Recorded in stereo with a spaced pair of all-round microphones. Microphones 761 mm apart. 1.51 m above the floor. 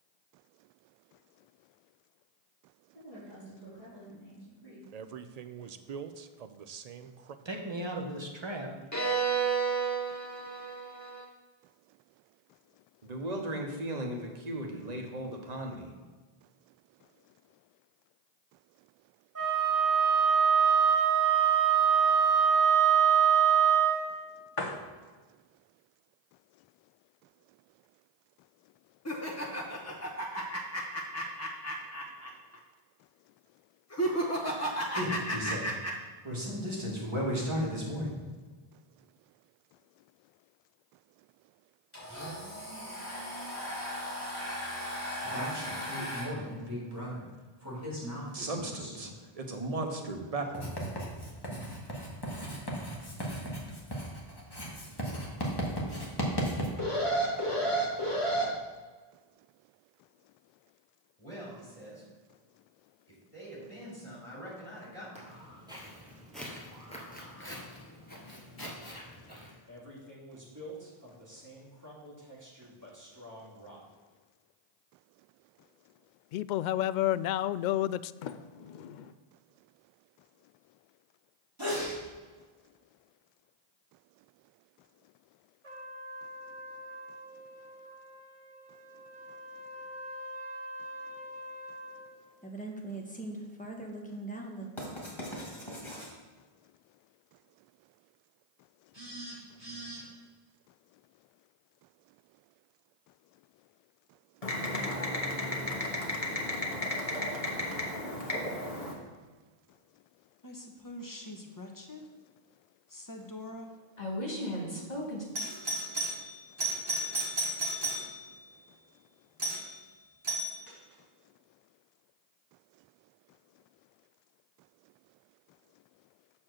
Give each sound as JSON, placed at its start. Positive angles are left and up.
{"t": 3.0, "sound": "a woman speaking", "side_deg": 35, "distance_m": 3.5}
{"t": 4.9, "sound": "a man speaking", "side_deg": -60, "distance_m": 0.6}
{"t": 7.5, "sound": "a man speaking", "side_deg": -35, "distance_m": 1.1}
{"t": 8.9, "sound": "a violin", "side_deg": 20, "distance_m": 1.2}
{"t": 13.0, "sound": "a man speaking", "side_deg": -60, "distance_m": 1.3}
{"t": 19.4, "sound": "a flute", "side_deg": -25, "distance_m": 1.8}
{"t": 24.6, "sound": "a door slam", "side_deg": 45, "distance_m": 0.9}
{"t": 29.1, "sound": "laughter", "side_deg": 20, "distance_m": 0.7}
{"t": 35.0, "sound": "a man speaking", "side_deg": -40, "distance_m": 2.0}
{"t": 41.9, "sound": "a blender", "side_deg": 20, "distance_m": 3.5}
{"t": 45.2, "sound": "a woman speaking", "side_deg": -20, "distance_m": 3.0}
{"t": 48.3, "sound": "a man speaking", "side_deg": -50, "distance_m": 1.0}
{"t": 50.5, "sound": "writing", "side_deg": 30, "distance_m": 1.4}
{"t": 56.8, "sound": "an alarm", "side_deg": 45, "distance_m": 1.6}
{"t": 61.2, "sound": "a man speaking", "side_deg": 45, "distance_m": 3.5}
{"t": 65.2, "sound": "footsteps", "side_deg": -10, "distance_m": 3.0}
{"t": 69.7, "sound": "a man speaking", "side_deg": -25, "distance_m": 2.5}
{"t": 76.3, "sound": "a man speaking", "side_deg": 80, "distance_m": 0.5}
{"t": 78.2, "sound": "a sliding door", "side_deg": 80, "distance_m": 0.6}
{"t": 81.6, "sound": "a sneeze", "side_deg": -30, "distance_m": 3.0}
{"t": 85.6, "sound": "a trumpet", "side_deg": -45, "distance_m": 1.2}
{"t": 92.4, "sound": "a woman speaking", "side_deg": 10, "distance_m": 1.2}
{"t": 94.8, "sound": "writing", "side_deg": 40, "distance_m": 2.0}
{"t": 98.9, "sound": "a phone buzzing", "side_deg": -30, "distance_m": 2.5}
{"t": 104.4, "sound": "typing on a keyboard", "side_deg": 50, "distance_m": 1.3}
{"t": 110.4, "sound": "a woman speaking", "side_deg": 25, "distance_m": 0.9}
{"t": 114.0, "sound": "a woman speaking", "side_deg": 70, "distance_m": 2.0}
{"t": 115.3, "sound": "a doorbell", "side_deg": -35, "distance_m": 1.2}
{"t": 120.7, "sound": "a dropped coin", "side_deg": 30, "distance_m": 4.0}